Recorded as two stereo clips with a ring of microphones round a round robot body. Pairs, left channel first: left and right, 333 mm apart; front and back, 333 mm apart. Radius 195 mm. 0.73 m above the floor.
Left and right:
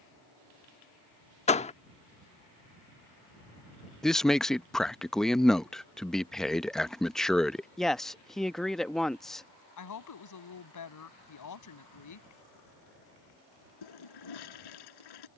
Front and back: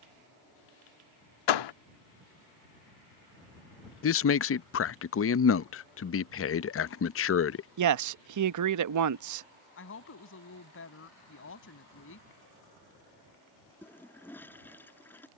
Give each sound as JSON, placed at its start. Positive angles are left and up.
{"t": 1.5, "sound": "a door slam", "azimuth_deg": 20}
{"t": 4.0, "sound": "a man speaking", "azimuth_deg": 0}
{"t": 7.8, "sound": "a man speaking", "azimuth_deg": 180}
{"t": 9.8, "sound": "a woman speaking", "azimuth_deg": 60}
{"t": 13.8, "sound": "a toilet flushing", "azimuth_deg": 85}